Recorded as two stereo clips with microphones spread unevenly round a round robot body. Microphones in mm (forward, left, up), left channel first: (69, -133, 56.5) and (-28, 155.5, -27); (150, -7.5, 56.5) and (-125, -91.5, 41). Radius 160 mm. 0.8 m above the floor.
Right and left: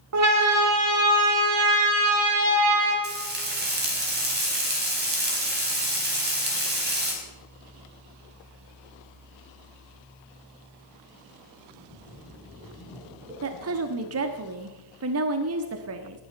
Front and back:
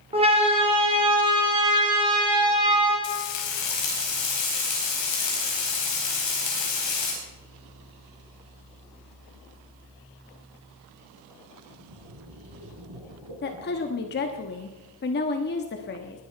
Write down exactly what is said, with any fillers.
That puzzled me dreadfully, for no one used the phrase.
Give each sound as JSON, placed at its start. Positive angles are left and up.
{"t": 0.1, "sound": "a siren", "azimuth_deg": 130, "distance_m": 2.5}
{"t": 3.0, "sound": "frying", "azimuth_deg": 50, "distance_m": 4.5}
{"t": 11.7, "sound": "a splash", "azimuth_deg": -175, "distance_m": 9.0}
{"t": 13.4, "sound": "a woman speaking", "azimuth_deg": 75, "distance_m": 1.2}